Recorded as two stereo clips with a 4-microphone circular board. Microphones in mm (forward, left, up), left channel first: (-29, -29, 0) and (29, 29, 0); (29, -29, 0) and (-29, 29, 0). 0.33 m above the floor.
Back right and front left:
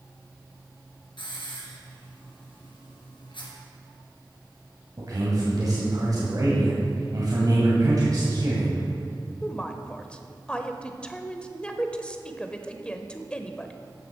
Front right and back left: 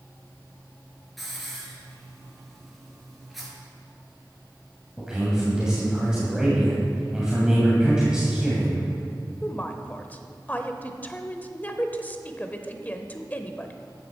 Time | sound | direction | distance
1.2 | a hiss | 135° right | 4 m
5.0 | a man speaking | 55° left | 2.5 m
9.4 | a woman speaking | 80° right | 0.9 m